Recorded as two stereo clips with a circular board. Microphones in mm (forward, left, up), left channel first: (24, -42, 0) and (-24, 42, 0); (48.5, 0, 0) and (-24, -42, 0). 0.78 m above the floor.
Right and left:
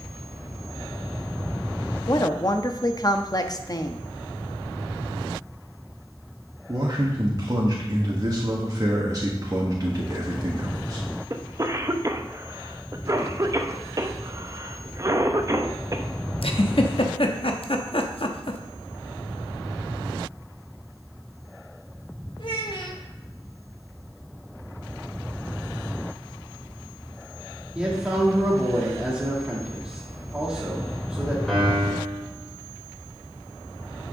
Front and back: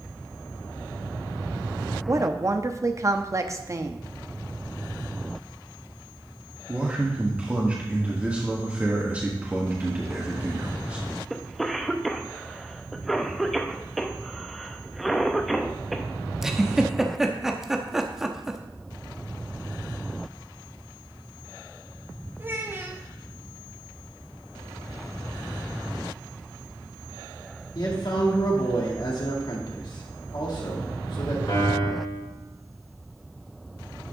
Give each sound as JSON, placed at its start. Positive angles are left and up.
{"t": 2.1, "sound": "a woman speaking", "azimuth_deg": -100, "distance_m": 0.8}
{"t": 6.7, "sound": "a man speaking", "azimuth_deg": 145, "distance_m": 1.4}
{"t": 11.3, "sound": "a cough", "azimuth_deg": 120, "distance_m": 0.8}
{"t": 16.4, "sound": "a giggle", "azimuth_deg": -65, "distance_m": 0.8}
{"t": 22.4, "sound": "a child speaking", "azimuth_deg": -85, "distance_m": 1.7}
{"t": 27.8, "sound": "a man speaking", "azimuth_deg": 40, "distance_m": 2.0}
{"t": 31.5, "sound": "a piano", "azimuth_deg": 30, "distance_m": 3.0}